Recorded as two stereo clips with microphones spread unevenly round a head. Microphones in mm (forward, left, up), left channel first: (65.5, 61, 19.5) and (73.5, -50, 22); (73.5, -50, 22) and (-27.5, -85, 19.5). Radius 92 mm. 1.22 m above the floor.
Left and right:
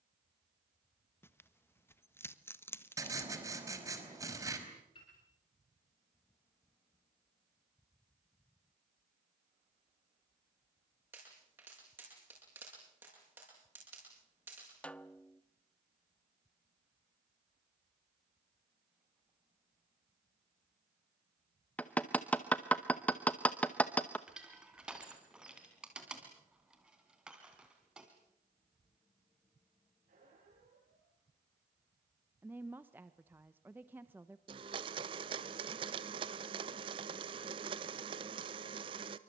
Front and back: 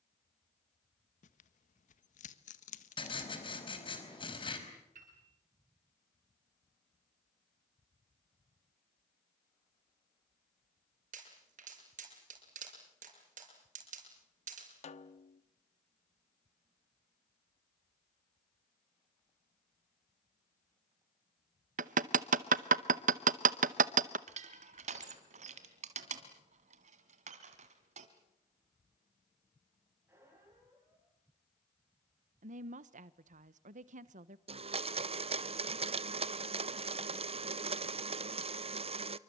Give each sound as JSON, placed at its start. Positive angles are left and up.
{"t": 1.2, "sound": "tearing paper", "azimuth_deg": 25, "distance_m": 1.4}
{"t": 3.0, "sound": "writing", "azimuth_deg": -25, "distance_m": 5.0}
{"t": 5.0, "sound": "a piano", "azimuth_deg": 160, "distance_m": 5.5}
{"t": 11.1, "sound": "a pop", "azimuth_deg": -165, "distance_m": 6.5}
{"t": 14.8, "sound": "a snare drum", "azimuth_deg": 15, "distance_m": 1.0}
{"t": 21.8, "sound": "hammering", "azimuth_deg": 175, "distance_m": 0.7}
{"t": 24.3, "sound": "crushing", "azimuth_deg": -170, "distance_m": 2.0}
{"t": 30.1, "sound": "a squeak", "azimuth_deg": -90, "distance_m": 9.5}
{"t": 32.4, "sound": "a woman speaking", "azimuth_deg": -165, "distance_m": 0.8}
{"t": 34.5, "sound": "a blender", "azimuth_deg": -140, "distance_m": 0.8}